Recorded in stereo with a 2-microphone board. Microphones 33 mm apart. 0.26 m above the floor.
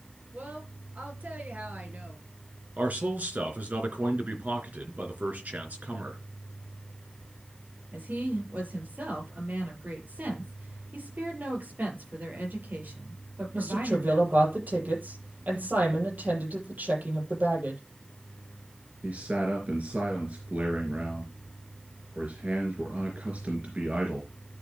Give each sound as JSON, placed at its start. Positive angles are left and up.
{"t": 0.3, "sound": "a woman speaking", "side_deg": -60, "distance_m": 3.5}
{"t": 2.8, "sound": "a man speaking", "side_deg": -65, "distance_m": 3.0}
{"t": 7.9, "sound": "a woman speaking", "side_deg": -80, "distance_m": 7.0}
{"t": 13.5, "sound": "a woman speaking", "side_deg": -80, "distance_m": 8.0}
{"t": 19.0, "sound": "a man speaking", "side_deg": -55, "distance_m": 3.5}